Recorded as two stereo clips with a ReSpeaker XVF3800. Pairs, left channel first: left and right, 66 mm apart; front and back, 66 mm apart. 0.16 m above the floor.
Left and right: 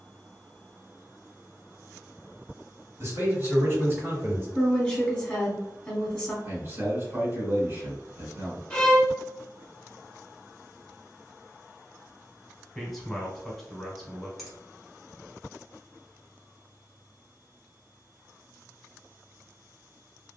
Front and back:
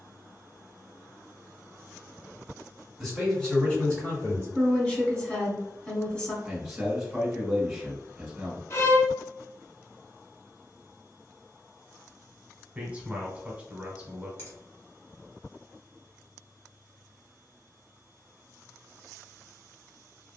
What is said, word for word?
The spate of Sir Richmond's confidence. Berwin shook his head, and with a sigh. I am satisfied your ladyship has now... Faint smile touched the rascal lip.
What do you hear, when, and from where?
3.0 s a man speaking: 85° right, 1.9 m; by 4.5 s 45° right, 2.5 m
4.5 s a woman speaking: 35° left, 1.2 m
6.4 s a man speaking: 95° right, 1.2 m
8.7 s a violin: 20° left, 1.0 m
12.8 s a man speaking: 170° left, 1.0 m
14.4 s a finger snap: straight ahead, 1.6 m